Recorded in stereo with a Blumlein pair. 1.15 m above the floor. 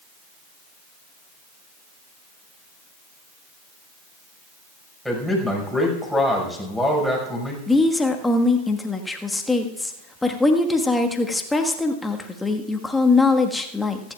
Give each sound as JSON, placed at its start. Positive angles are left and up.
{"t": 5.0, "sound": "a man speaking", "azimuth_deg": 0, "distance_m": 5.5}
{"t": 7.7, "sound": "a woman speaking", "azimuth_deg": 5, "distance_m": 1.5}